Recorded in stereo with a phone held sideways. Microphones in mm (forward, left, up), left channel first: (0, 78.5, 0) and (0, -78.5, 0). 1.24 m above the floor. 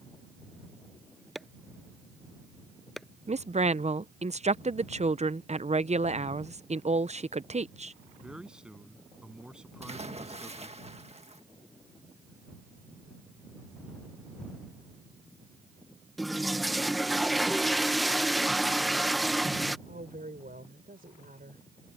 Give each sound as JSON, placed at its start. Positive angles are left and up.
{"t": 1.4, "sound": "chopping", "side_deg": 0}
{"t": 3.3, "sound": "a woman speaking", "side_deg": -45}
{"t": 8.2, "sound": "a man speaking", "side_deg": -5}
{"t": 9.8, "sound": "a splash", "side_deg": -40}
{"t": 16.2, "sound": "a toilet flushing", "side_deg": 0}
{"t": 19.9, "sound": "a woman speaking", "side_deg": -70}